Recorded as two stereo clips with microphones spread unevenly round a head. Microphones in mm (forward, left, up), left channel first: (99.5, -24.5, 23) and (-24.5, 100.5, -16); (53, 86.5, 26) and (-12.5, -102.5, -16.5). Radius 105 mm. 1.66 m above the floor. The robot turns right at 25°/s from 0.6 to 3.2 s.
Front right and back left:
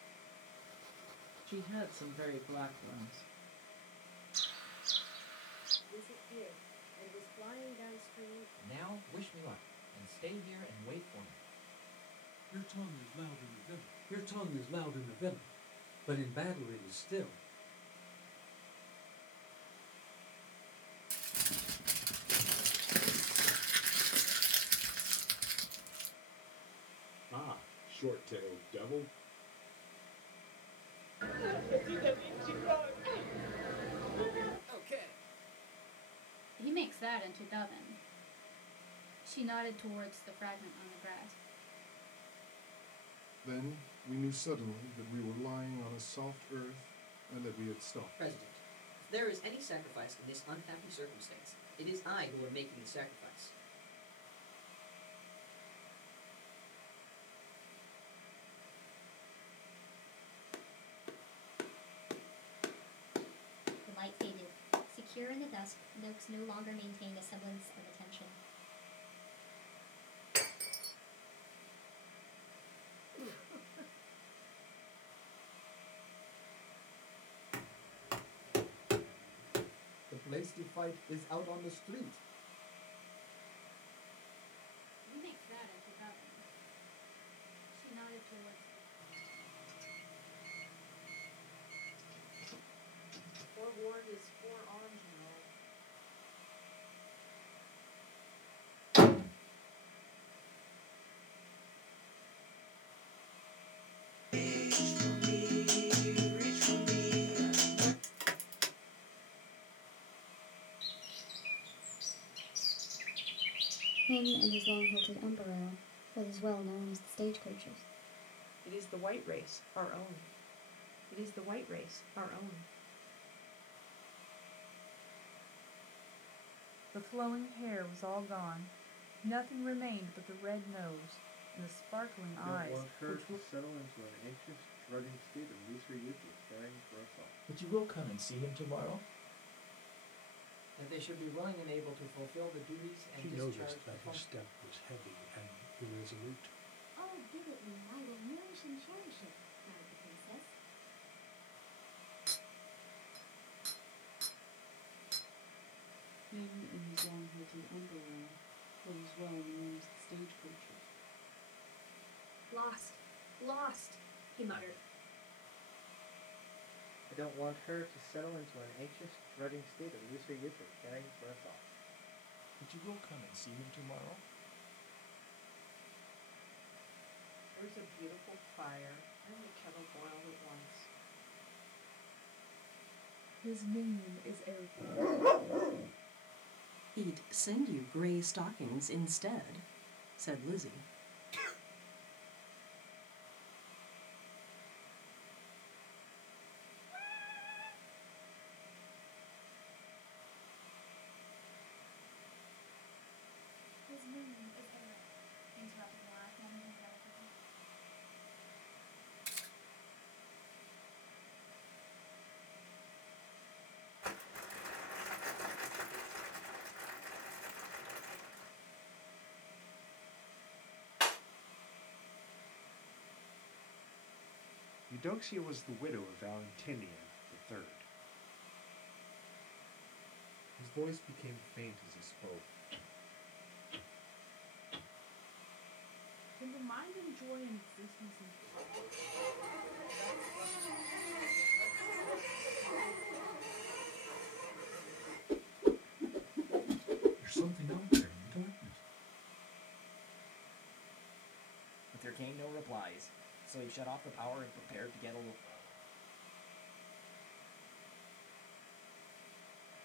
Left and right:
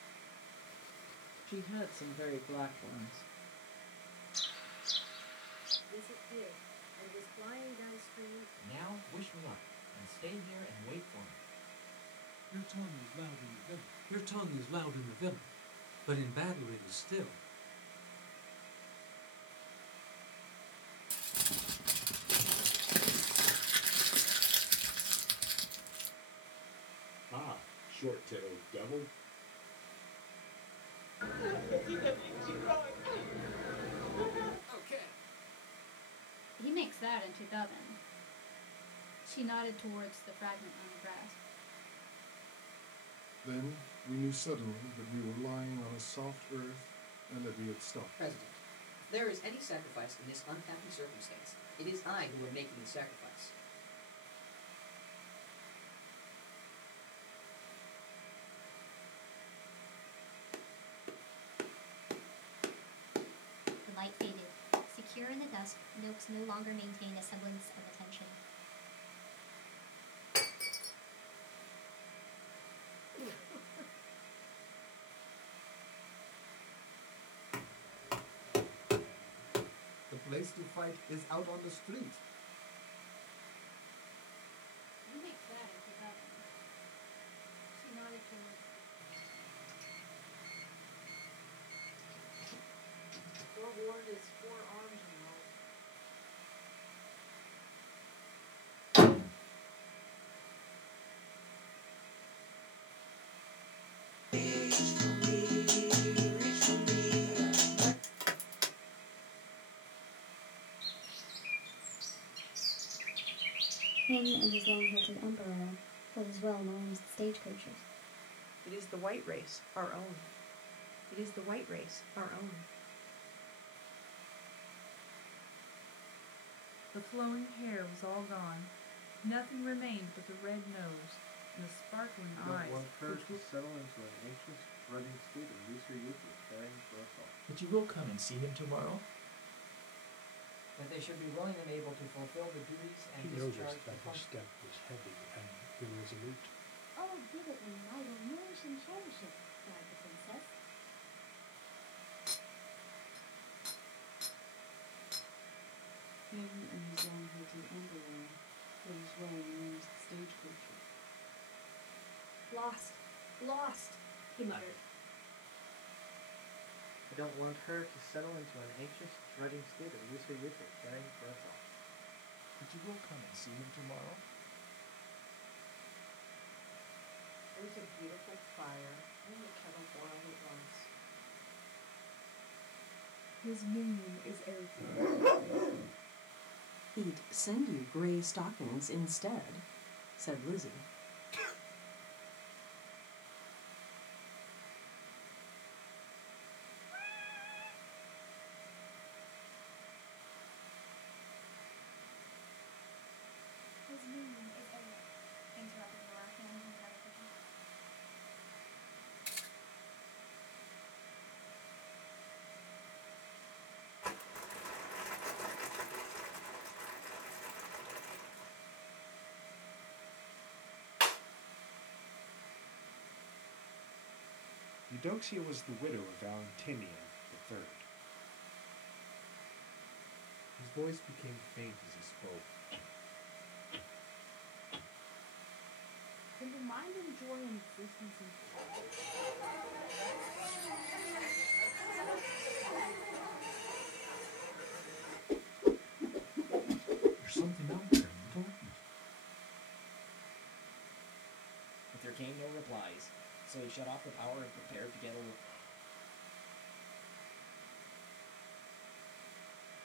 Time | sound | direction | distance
1.5 | a woman speaking | 115° left | 0.7 m
4.3 | a bird | 155° left | 0.5 m
5.9 | a woman speaking | 80° right | 0.8 m
8.6 | a man speaking | 175° right | 1.9 m
12.5 | a man speaking | 70° right | 0.8 m
14.1 | a man speaking | 120° right | 1.0 m
21.1 | crumpling | 175° right | 0.6 m
27.3 | a man speaking | 175° right | 1.7 m
31.2 | laughter | 95° left | 1.0 m
34.7 | a man speaking | 90° left | 0.7 m
36.6 | a woman speaking | 110° left | 1.5 m
43.4 | a man speaking | 170° right | 1.0 m
48.2 | a man speaking | 120° left | 1.7 m
60.5 | a clap | 60° right | 0.6 m
63.9 | a woman speaking | 110° right | 1.2 m
70.3 | breaking glass | 125° left | 1.7 m
73.1 | a giggle | 170° right | 0.8 m
77.5 | knocking | 150° left | 1.1 m
80.1 | a man speaking | 115° right | 1.2 m
85.1 | a woman speaking | 115° left | 1.4 m
89.0 | a microwave | 165° right | 0.9 m
93.5 | a woman speaking | 165° left | 2.5 m
98.9 | a door slam | 170° right | 1.4 m
104.3 | a guitar | 175° right | 0.6 m
108.0 | crushing | 175° left | 1.0 m
110.8 | a bird | 30° right | 1.1 m
114.1 | a woman speaking | straight ahead | 0.7 m
118.7 | a woman speaking | 10° right | 0.7 m
121.1 | a woman speaking | 165° right | 0.7 m
126.9 | a woman speaking | 55° left | 0.6 m
132.4 | a man speaking | 120° right | 1.6 m
137.5 | a man speaking | 115° right | 1.2 m
140.8 | a man speaking | 145° left | 2 m
143.2 | a man speaking | 145° left | 1.0 m
147.0 | a woman speaking | 155° left | 2 m
152.3 | a clink | 155° left | 1.0 m
156.3 | a woman speaking | 175° right | 1.7 m
162.5 | a woman speaking | 130° left | 1.4 m
167.1 | a man speaking | 110° right | 1.1 m
172.6 | a man speaking | 5° left | 0.6 m
177.6 | a woman speaking | 175° right | 1.8 m
183.4 | a woman speaking | 105° left | 1.3 m
184.8 | a dog barking | 150° right | 2 m
187.0 | a woman speaking | 120° left | 0.6 m
191.3 | a cough | 170° left | 2 m
196.9 | singing | 35° right | 1.6 m
203.9 | a woman speaking | 165° left | 2.5 m
209.2 | a camera shutter | 160° left | 2.5 m
214.0 | crumpling | 160° left | 2.5 m
221.0 | breaking glass | 130° right | 2.0 m
224.9 | a man speaking | 85° right | 0.5 m
230.6 | a man speaking | 100° left | 1.0 m
232.7 | a whoosh | 170° left | 1.3 m
236.4 | a woman speaking | 170° left | 0.6 m
238.4 | a squeak | 150° left | 2 m
245.3 | a whoosh | 175° left | 1.7 m
247.2 | a man speaking | 165° left | 2.5 m
251.9 | a man speaking | 25° left | 0.6 m
255.4 | whispering | 135° right | 1.7 m